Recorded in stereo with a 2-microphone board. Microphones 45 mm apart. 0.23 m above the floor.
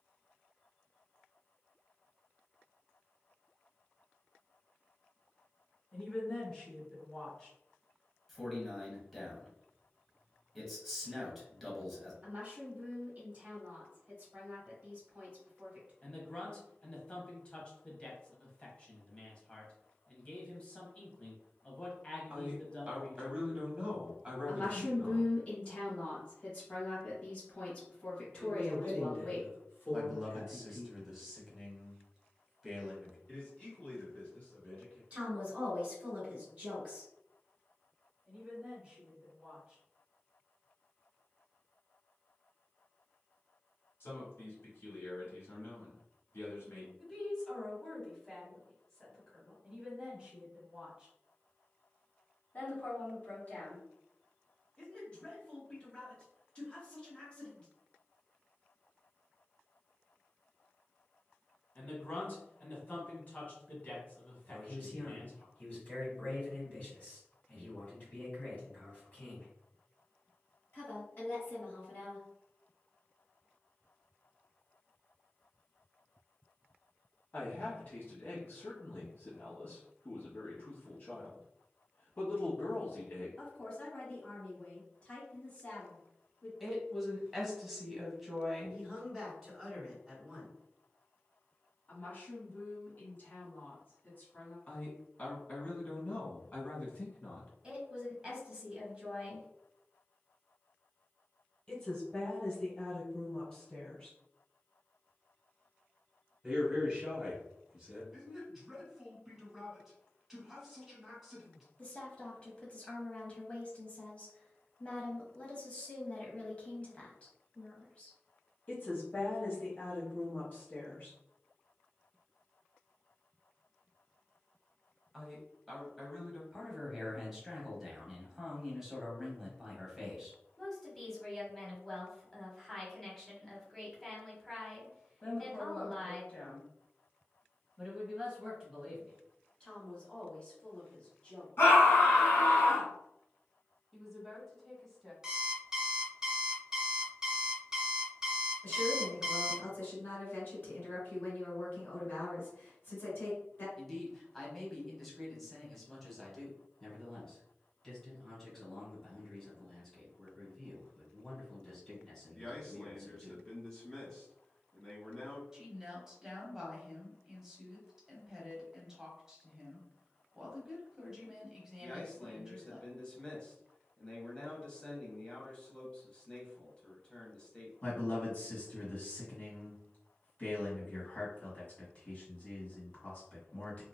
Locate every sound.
5.9 s a woman speaking: 15° left (ahead or behind), 1.9 m
8.3 s a man speaking: 5° right (ahead or behind), 1.0 m
12.2 s a woman speaking: 30° right (ahead or behind), 1.6 m
16.0 s a man speaking: 20° left (ahead or behind), 1.0 m
22.3 s a man speaking: 25° right (ahead or behind), 1.1 m
24.5 s a woman speaking: 20° left (ahead or behind), 1.2 m
28.4 s a man speaking: 45° left (ahead or behind), 1.7 m
29.9 s a man speaking: 10° right (ahead or behind), 1.0 m
33.3 s a man speaking: 30° left (ahead or behind), 1.8 m
35.1 s a woman speaking: 30° right (ahead or behind), 1.4 m
38.3 s a woman speaking: 20° right (ahead or behind), 1.3 m
44.0 s a man speaking: 50° left (ahead or behind), 1.5 m
47.0 s a woman speaking: 5° left (ahead or behind), 1.8 m
49.6 s a woman speaking: 20° right (ahead or behind), 1.0 m
52.5 s a woman speaking: 40° left (ahead or behind), 1.8 m
54.8 s a man speaking: 20° left (ahead or behind), 1.7 m
61.8 s a man speaking: 35° left (ahead or behind), 1.5 m
64.4 s a man speaking: 35° left (ahead or behind), 1.9 m
70.7 s a woman speaking: 45° left (ahead or behind), 1.8 m
77.3 s a man speaking: 40° left (ahead or behind), 1.2 m
83.4 s a woman speaking: 20° left (ahead or behind), 1.2 m
86.6 s a woman speaking: 5° right (ahead or behind), 1.2 m
88.7 s a man speaking: 5° left (ahead or behind), 1.9 m
91.9 s a woman speaking: 40° left (ahead or behind), 1.8 m
94.7 s a man speaking: 30° left (ahead or behind), 1.6 m
97.6 s a woman speaking: 20° right (ahead or behind), 1.6 m
101.7 s a woman speaking: 20° left (ahead or behind), 1.5 m
106.4 s a man speaking: 15° right (ahead or behind), 1.1 m
108.1 s a man speaking: 5° right (ahead or behind), 1.8 m
111.8 s a woman speaking: 25° left (ahead or behind), 1.1 m
118.7 s a woman speaking: 30° left (ahead or behind), 1.4 m
125.1 s a man speaking: 5° right (ahead or behind), 1.0 m
126.5 s a man speaking: 15° right (ahead or behind), 1.0 m
130.6 s a woman speaking: 5° left (ahead or behind), 1.1 m
135.2 s a woman speaking: 25° left (ahead or behind), 1.1 m
137.8 s a man speaking: 20° right (ahead or behind), 1.6 m
139.6 s a woman speaking: 20° left (ahead or behind), 1.1 m
141.6 s a scream: 55° left (ahead or behind), 1.7 m
143.9 s a woman speaking: centre (ahead or behind), 1.3 m
145.2 s an alarm clock: 20° right (ahead or behind), 0.7 m
148.6 s a woman speaking: 40° left (ahead or behind), 1.4 m
153.8 s a man speaking: centre (ahead or behind), 1.1 m
156.8 s a man speaking: 5° left (ahead or behind), 1.8 m
162.3 s a man speaking: 10° left (ahead or behind), 1.3 m
165.5 s a woman speaking: 15° right (ahead or behind), 0.9 m
171.8 s a man speaking: 20° left (ahead or behind), 1.0 m
177.8 s a man speaking: 30° left (ahead or behind), 1.8 m